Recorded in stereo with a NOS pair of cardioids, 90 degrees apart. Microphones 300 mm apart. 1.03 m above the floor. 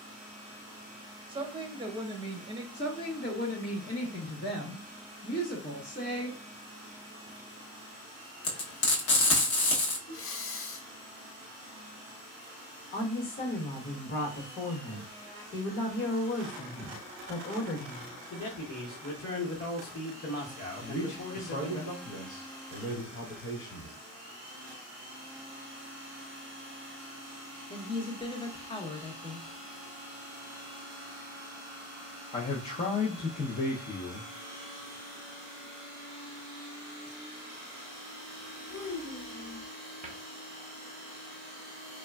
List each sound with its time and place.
1.3 s a woman speaking: 20° right, 1.0 m
2.7 s a woman speaking: 40° left, 1.2 m
8.4 s frying: 60° left, 1.0 m
10.1 s breathing: 50° left, 0.7 m
12.9 s a woman speaking: 45° left, 1.2 m
18.3 s a man speaking: 60° left, 1.1 m
20.8 s a man speaking: 45° left, 1.4 m
27.7 s a woman speaking: 20° left, 0.8 m
32.3 s a man speaking: 30° left, 0.7 m
38.7 s a child speaking: 45° left, 1.3 m
40.0 s a cupboard door: 30° right, 1.0 m